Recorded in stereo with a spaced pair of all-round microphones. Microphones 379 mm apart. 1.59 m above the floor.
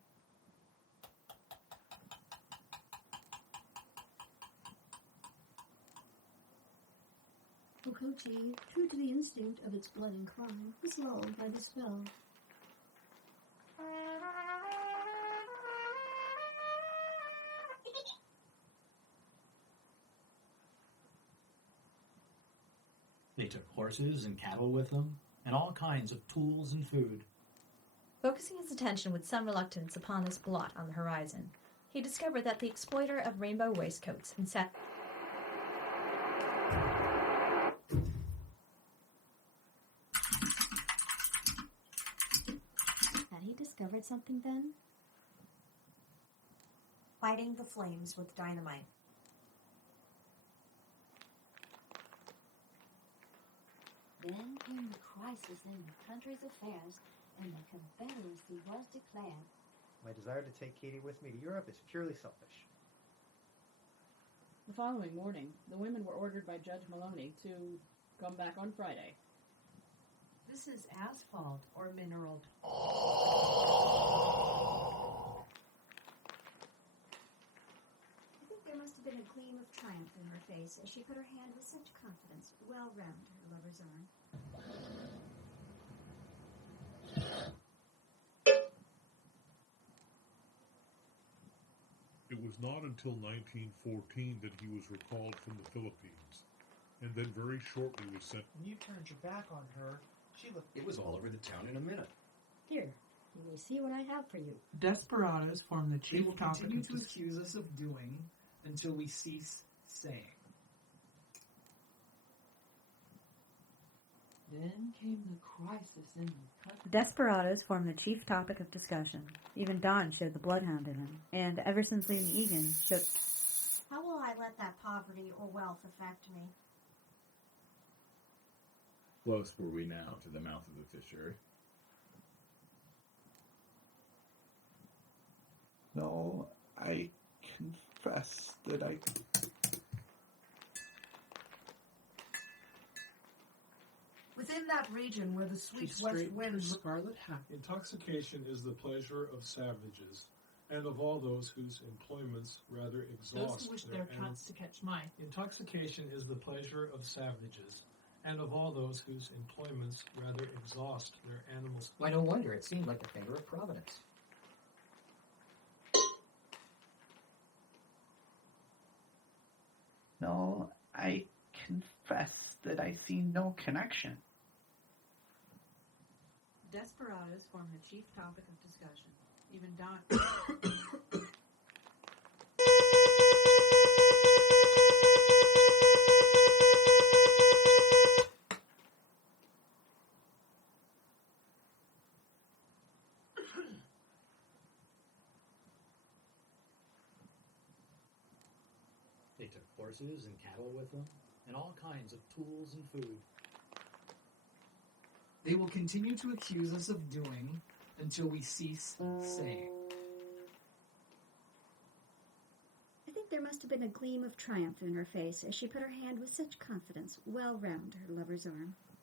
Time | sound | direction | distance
1.0 | cutlery clinking | 50° left (ahead or behind) | 1.4 m
7.8 | a woman speaking | 60° left (ahead or behind) | 2 m
13.8 | a trumpet | 10° left (ahead or behind) | 1.0 m
17.8 | a giggle | 75° left (ahead or behind) | 2.5 m
23.4 | a man speaking | 75° right (ahead or behind) | 0.9 m
28.2 | a woman speaking | centre (ahead or behind) | 1.0 m
34.7 | a whoosh | 45° right (ahead or behind) | 1.4 m
36.7 | a thud | 45° left (ahead or behind) | 1.4 m
40.1 | typing on a keyboard | 35° left (ahead or behind) | 0.9 m
43.3 | a woman speaking | 55° right (ahead or behind) | 0.5 m
47.2 | a woman speaking | 80° left | 1.7 m
54.2 | a woman speaking | 80° left | 2 m
60.0 | a man speaking | centre (ahead or behind) | 0.9 m
64.7 | a woman speaking | 20° right (ahead or behind) | 0.6 m
70.5 | a woman speaking | 85° right | 1.1 m
72.6 | breathing | 65° left (ahead or behind) | 2.5 m
78.4 | a woman speaking | 45° left (ahead or behind) | 2.0 m
84.3 | breathing | 25° left (ahead or behind) | 1.4 m
88.5 | a cowbell | 40° right (ahead or behind) | 1.0 m
92.3 | a man speaking | 25° left (ahead or behind) | 0.6 m
98.5 | a man speaking | 20° left (ahead or behind) | 1.4 m
100.8 | a man speaking | 65° left (ahead or behind) | 1.2 m
102.7 | a woman speaking | 55° right (ahead or behind) | 0.7 m
104.7 | a woman speaking | 65° right (ahead or behind) | 0.8 m
106.1 | a man speaking | 40° left (ahead or behind) | 3 m
111.3 | a finger snap | 20° left (ahead or behind) | 1.7 m
114.5 | a woman speaking | 60° left (ahead or behind) | 1.4 m
116.8 | a woman speaking | 5° left (ahead or behind) | 0.6 m
122.0 | keys jangling | 10° right (ahead or behind) | 0.8 m
123.9 | a woman speaking | 50° left (ahead or behind) | 2 m
129.2 | a man speaking | 25° left (ahead or behind) | 0.6 m
135.9 | a man speaking | 15° right (ahead or behind) | 0.7 m
139.1 | typing on a keyboard | 25° left (ahead or behind) | 0.5 m
140.8 | tapping | 25° left (ahead or behind) | 1.8 m
144.4 | a woman speaking | 55° left (ahead or behind) | 3 m
145.7 | a woman speaking | 35° left (ahead or behind) | 1.2 m
147.5 | a man speaking | 65° left (ahead or behind) | 2.0 m
153.3 | a woman speaking | 45° left (ahead or behind) | 2 m
155.2 | a man speaking | 70° left (ahead or behind) | 1.8 m
162.0 | a man speaking | 55° left (ahead or behind) | 1.7 m
165.9 | a cowbell | 15° right (ahead or behind) | 1.5 m
170.2 | a man speaking | 5° right (ahead or behind) | 1.2 m
176.6 | a woman speaking | 55° left (ahead or behind) | 2 m
180.1 | a cough | 60° left (ahead or behind) | 1.9 m
182.6 | an alarm | 20° left (ahead or behind) | 0.6 m
188.5 | chopping | 75° left (ahead or behind) | 0.7 m
193.4 | a cough | 15° right (ahead or behind) | 1.3 m
199.4 | a man speaking | 25° right (ahead or behind) | 1.1 m
205.4 | a man speaking | 60° left (ahead or behind) | 2 m
209.0 | a guitar | 65° left (ahead or behind) | 2.5 m
213.1 | a woman speaking | 35° right (ahead or behind) | 0.5 m